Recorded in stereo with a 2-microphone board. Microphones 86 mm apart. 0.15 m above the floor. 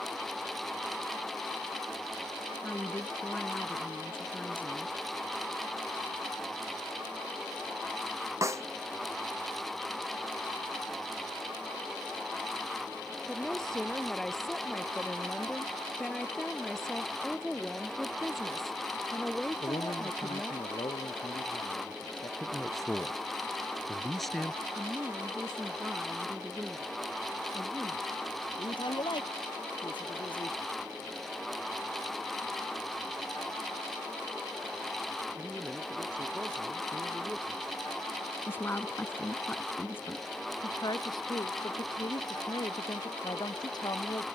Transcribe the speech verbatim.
Oh, you did fly out at me. I'm so sorry. But no sooner had I set my foot in London than I found myself overwhelmed with business, and away from it I could not. Footnote four. The V stamp. A man hastened by under the window. A woman. Leave on the light. Go to the busy. Give me a minute to get so close on it. Can you do it? This loud question clutched in his throat. I tried to speak, but the police dismayed began to cry, "Don't you tell me what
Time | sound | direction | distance
2.6 | a woman speaking | 20° left (ahead or behind) | ?
8.4 | a snare drum | 35° right (ahead or behind) | ?
13.3 | a woman speaking | 5° left (ahead or behind) | ?
19.6 | a man speaking | 85° left | ?
22.4 | a man speaking | centre (ahead or behind) | ?
24.8 | a woman speaking | 25° right (ahead or behind) | ?
28.6 | a woman speaking | 70° left (ahead or behind) | ?
35.4 | a man speaking | 20° right (ahead or behind) | ?
38.5 | a woman speaking | 25° left (ahead or behind) | ?
40.6 | a woman speaking | 55° left (ahead or behind) | ?
43.2 | a woman speaking | 55° left (ahead or behind) | ?